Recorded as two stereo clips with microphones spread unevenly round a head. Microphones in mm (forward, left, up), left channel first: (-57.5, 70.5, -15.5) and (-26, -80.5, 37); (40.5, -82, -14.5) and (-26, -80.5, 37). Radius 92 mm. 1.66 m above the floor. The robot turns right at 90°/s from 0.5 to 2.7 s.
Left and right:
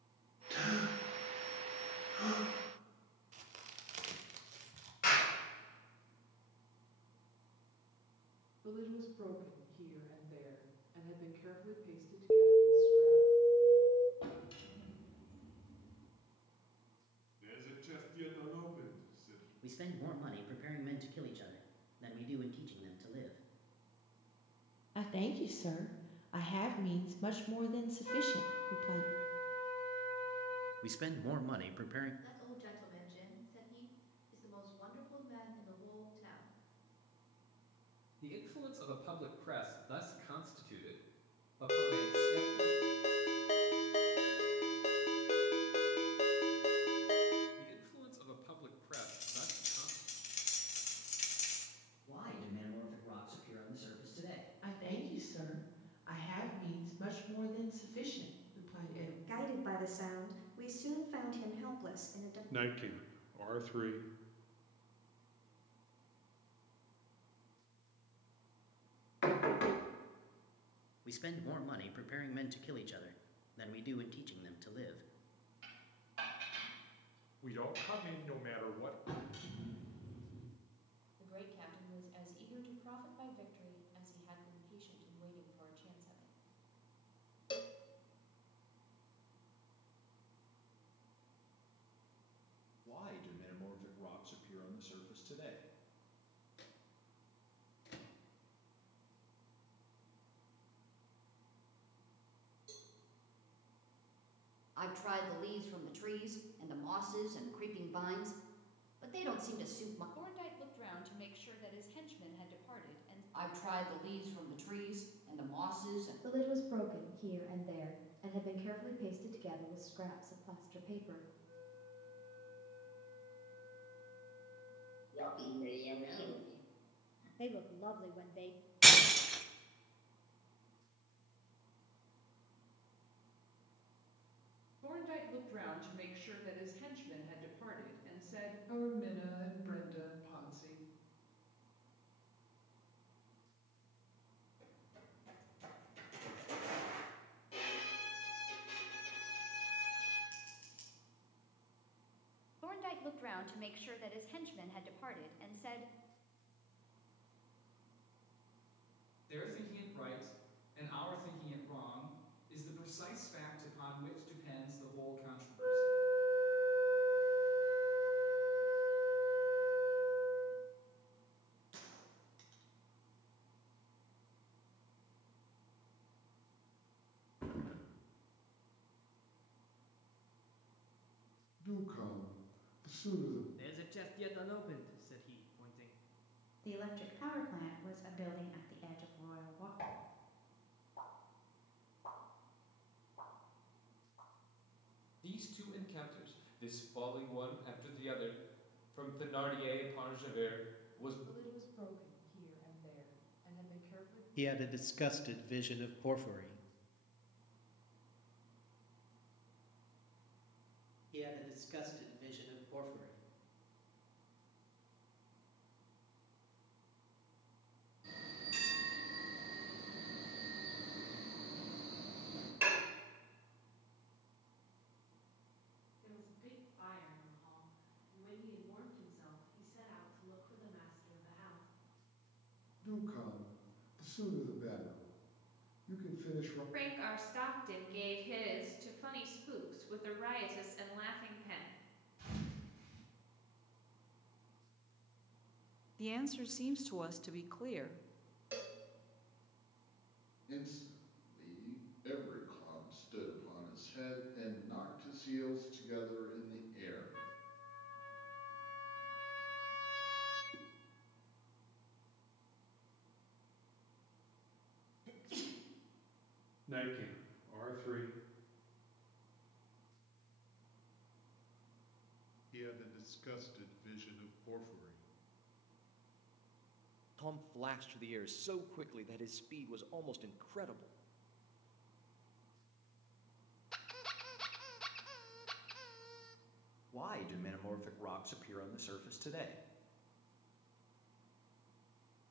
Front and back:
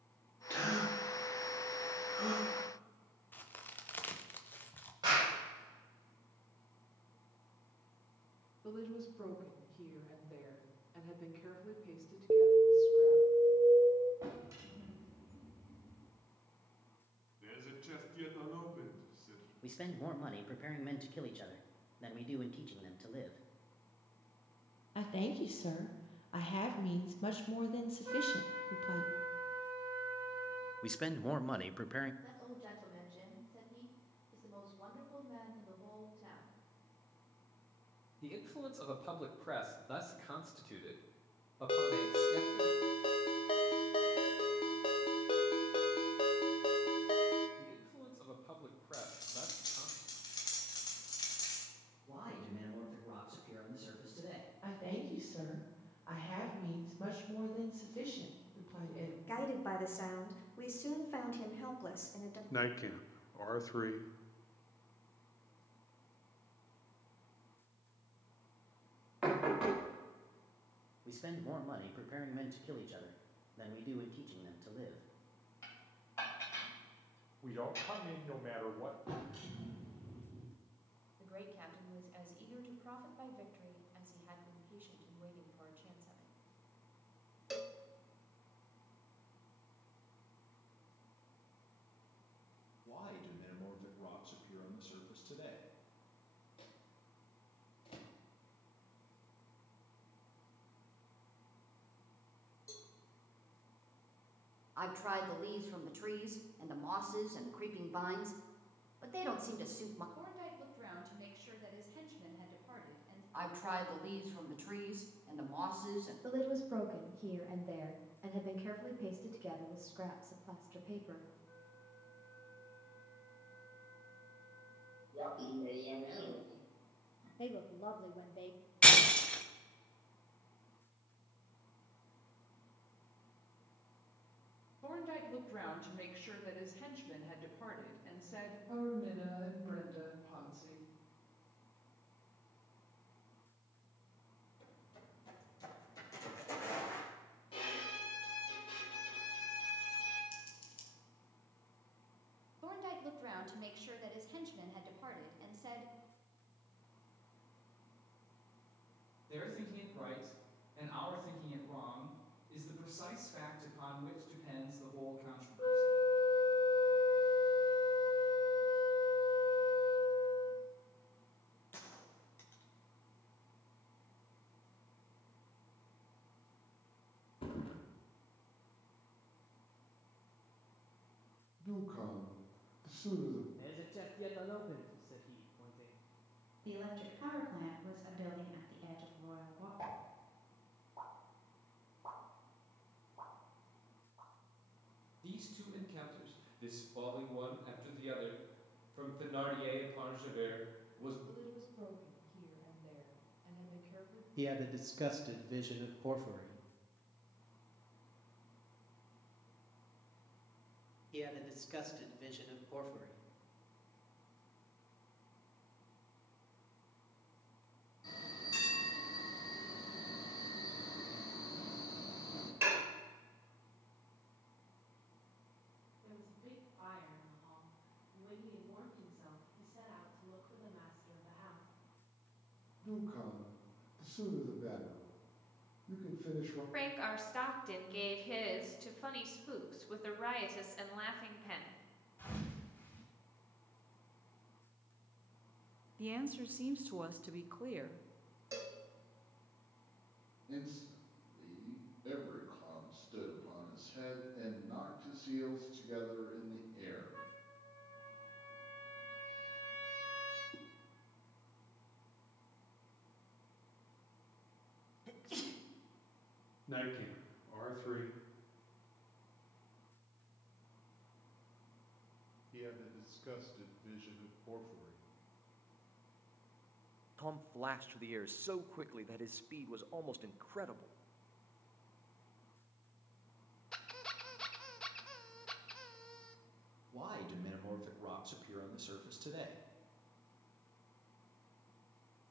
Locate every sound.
0.5 s a gasp: 65° right, 4 m; by 2.5 s 115° left, 4 m
3.3 s a crack: 85° right, 1.0 m
5.0 s a clap: 130° left, 5.5 m
8.6 s a woman speaking: 85° right, 3 m
12.3 s an alarm: 75° left, 0.6 m
14.2 s a drawer: 165° left, 3 m
17.4 s a man speaking: 105° right, 4 m
19.6 s a man speaking: 80° right, 0.9 m
24.9 s a woman speaking: 35° left, 0.7 m
28.1 s a trumpet: 150° left, 3 m
30.8 s a man speaking: 85° right, 0.5 m
32.2 s a woman speaking: 105° left, 3 m
38.2 s a man speaking: 95° right, 1.3 m
41.7 s a ringtone: 45° left, 0.6 m
47.6 s a man speaking: 80° left, 1.1 m
48.9 s cutlery clinking: 80° left, 1.0 m
52.1 s a man speaking: 110° left, 5.5 m
54.6 s a woman speaking: 75° left, 3 m
59.3 s a woman speaking: 60° right, 2.0 m
62.5 s a man speaking: 65° right, 0.8 m
69.2 s knocking: 115° left, 2 m
71.0 s a man speaking: 115° left, 0.8 m
75.6 s dishes clattering: 60° right, 4 m
77.4 s a man speaking: 90° left, 1.1 m
79.1 s a drawer: 110° left, 5 m
81.2 s a woman speaking: 130° right, 2.5 m
87.5 s a cowbell: 170° left, 0.7 m
92.8 s a man speaking: 35° left, 1.5 m
96.6 s a microwave: 65° left, 0.9 m
102.7 s a cowbell: 65° right, 2.5 m
104.8 s a woman speaking: 120° right, 1.4 m
110.2 s a woman speaking: 160° left, 1.6 m
113.3 s a woman speaking: 125° right, 3 m
116.2 s a woman speaking: 125° right, 1.8 m
121.4 s a flute: 80° right, 4.5 m
125.1 s laughter: 135° left, 2.5 m
127.4 s a woman speaking: 40° left, 0.8 m
128.8 s breaking glass: 140° right, 0.8 m
134.8 s a woman speaking: 60° right, 3 m
138.7 s a woman speaking: 125° left, 4 m
144.6 s footsteps: 25° right, 3 m; by 147.1 s 80° right, 3.5 m
147.5 s a violin: 40° left, 1.7 m
150.3 s scissors: straight ahead, 1.7 m
152.6 s a woman speaking: 175° right, 1.4 m
159.3 s a man speaking: 110° left, 5 m
165.6 s a flute: 50° right, 0.8 m
171.7 s a gunshot: 55° right, 2.5 m
177.4 s a thud: straight ahead, 1.4 m
181.6 s a man speaking: 90° left, 2 m
183.6 s a man speaking: 95° left, 0.7 m
186.6 s a woman speaking: 170° left, 1.7 m
189.8 s a pop: 130° left, 4 m
195.2 s a man speaking: 160° left, 2 m
201.2 s a woman speaking: 165° left, 2.5 m
204.4 s a man speaking: 145° left, 0.7 m
211.1 s a man speaking: 85° right, 3 m
218.0 s a bell: 55° right, 2.5 m
222.6 s dishes clattering: 150° right, 2.5 m
226.0 s a woman speaking: 115° left, 5 m
232.8 s a man speaking: 85° left, 2.5 m
236.7 s a woman speaking: 90° right, 2 m
242.2 s a thud: 75° right, 4 m
246.0 s a woman speaking: 160° right, 0.7 m
248.5 s a cowbell: 155° right, 1.8 m
250.5 s a man speaking: 125° left, 4 m
257.1 s a trumpet: 95° left, 1.1 m
260.5 s a whoosh: 35° right, 1.1 m
265.1 s a sneeze: 95° right, 3 m
266.7 s a man speaking: 15° right, 1.5 m
272.5 s a man speaking: 115° left, 1.2 m
277.2 s a man speaking: 125° right, 0.6 m
283.7 s a squeak: 145° right, 0.7 m
286.9 s a man speaking: straight behind, 1.3 m